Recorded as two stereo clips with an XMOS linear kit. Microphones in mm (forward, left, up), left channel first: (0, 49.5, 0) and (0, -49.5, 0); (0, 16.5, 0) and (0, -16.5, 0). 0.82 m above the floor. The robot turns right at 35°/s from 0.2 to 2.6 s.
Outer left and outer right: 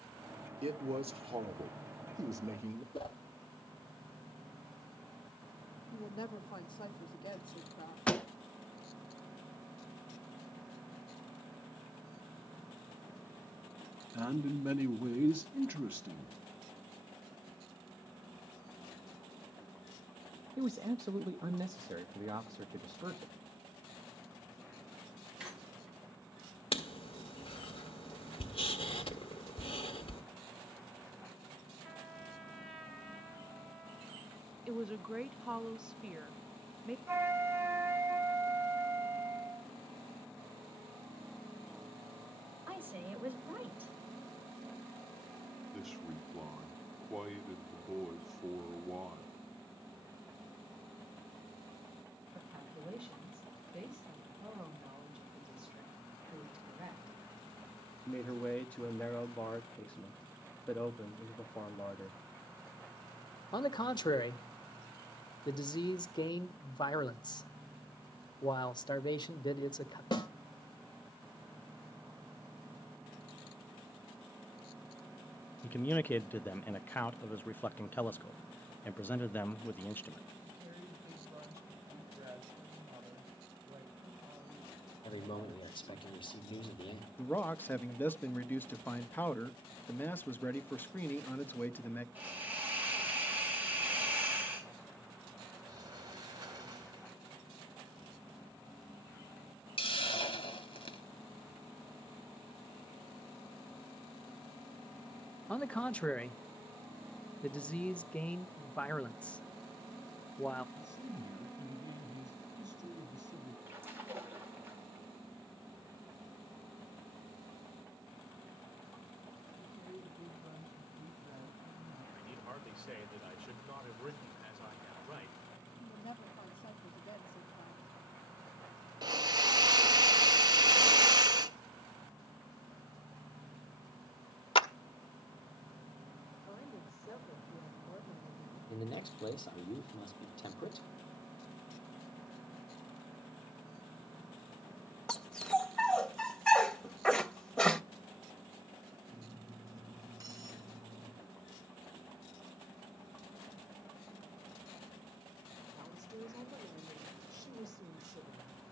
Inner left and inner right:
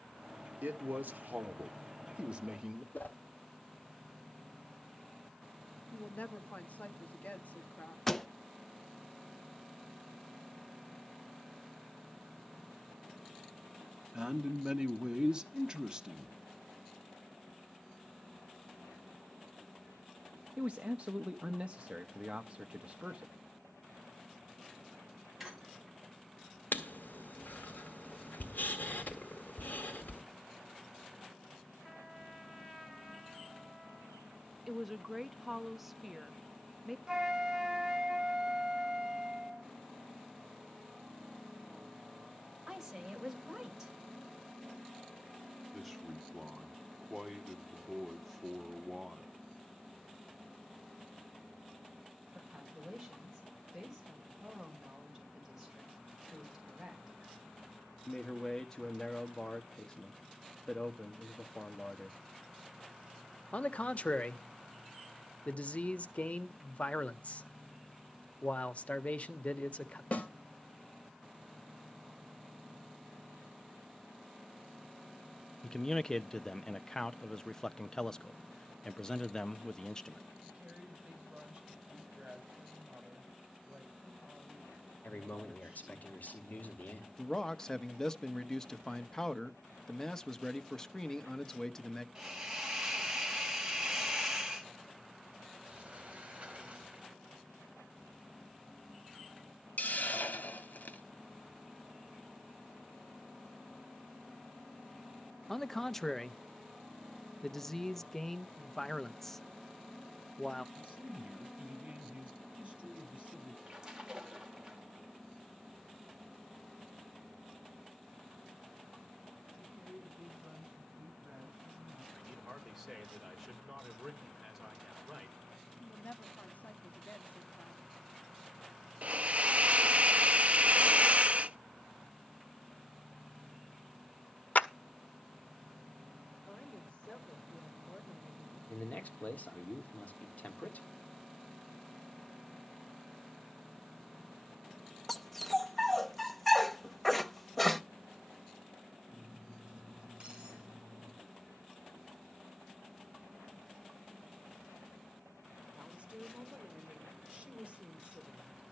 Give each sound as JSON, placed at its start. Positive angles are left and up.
{"t": 0.6, "sound": "a man speaking", "azimuth_deg": -95, "distance_m": 1.6}
{"t": 2.9, "sound": "a whoosh", "side_deg": 65, "distance_m": 1.4}
{"t": 5.9, "sound": "a woman speaking", "side_deg": 55, "distance_m": 1.7}
{"t": 8.1, "sound": "a pop", "side_deg": 10, "distance_m": 0.7}
{"t": 14.1, "sound": "a man speaking", "side_deg": -20, "distance_m": 0.9}
{"t": 20.6, "sound": "a man speaking", "side_deg": -35, "distance_m": 1.0}
{"t": 25.4, "sound": "a squeak", "side_deg": -5, "distance_m": 4.0}
{"t": 26.7, "sound": "writing", "side_deg": 70, "distance_m": 2.5}
{"t": 31.8, "sound": "a trumpet", "side_deg": 0, "distance_m": 5.0}
{"t": 34.7, "sound": "a woman speaking", "side_deg": -10, "distance_m": 0.7}
{"t": 37.1, "sound": "a flute", "side_deg": -25, "distance_m": 0.6}
{"t": 42.7, "sound": "a woman speaking", "side_deg": -15, "distance_m": 3.5}
{"t": 45.7, "sound": "a man speaking", "side_deg": 0, "distance_m": 1.8}
{"t": 52.3, "sound": "a woman speaking", "side_deg": -10, "distance_m": 4.5}
{"t": 58.1, "sound": "a man speaking", "side_deg": 15, "distance_m": 1.8}
{"t": 63.5, "sound": "a man speaking", "side_deg": 50, "distance_m": 1.2}
{"t": 70.1, "sound": "a snare drum", "side_deg": 50, "distance_m": 2.5}
{"t": 75.6, "sound": "a man speaking", "side_deg": 20, "distance_m": 0.6}
{"t": 80.4, "sound": "a woman speaking", "side_deg": -30, "distance_m": 6.5}
{"t": 85.0, "sound": "a man speaking", "side_deg": 60, "distance_m": 2.5}
{"t": 87.2, "sound": "a man speaking", "side_deg": 20, "distance_m": 1.0}
{"t": 92.2, "sound": "a hiss", "side_deg": -15, "distance_m": 5.0}
{"t": 95.7, "sound": "a sliding door", "side_deg": -40, "distance_m": 4.5}
{"t": 99.8, "sound": "a hiss", "side_deg": 65, "distance_m": 1.6}
{"t": 105.5, "sound": "a man speaking", "side_deg": 10, "distance_m": 0.7}
{"t": 110.8, "sound": "a man speaking", "side_deg": -40, "distance_m": 7.0}
{"t": 113.7, "sound": "a splash", "side_deg": -20, "distance_m": 3.5}
{"t": 119.6, "sound": "a woman speaking", "side_deg": -35, "distance_m": 6.0}
{"t": 122.1, "sound": "a man speaking", "side_deg": -10, "distance_m": 3.5}
{"t": 125.8, "sound": "a woman speaking", "side_deg": 65, "distance_m": 1.7}
{"t": 129.0, "sound": "a hiss", "side_deg": -45, "distance_m": 0.6}
{"t": 134.6, "sound": "a clap", "side_deg": 65, "distance_m": 1.3}
{"t": 136.5, "sound": "a woman speaking", "side_deg": 30, "distance_m": 3.0}
{"t": 138.7, "sound": "a man speaking", "side_deg": 55, "distance_m": 2.0}
{"t": 145.1, "sound": "a dog barking", "side_deg": 10, "distance_m": 0.9}
{"t": 149.1, "sound": "cutlery clinking", "side_deg": -35, "distance_m": 10.0}
{"t": 155.7, "sound": "a woman speaking", "side_deg": -40, "distance_m": 3.0}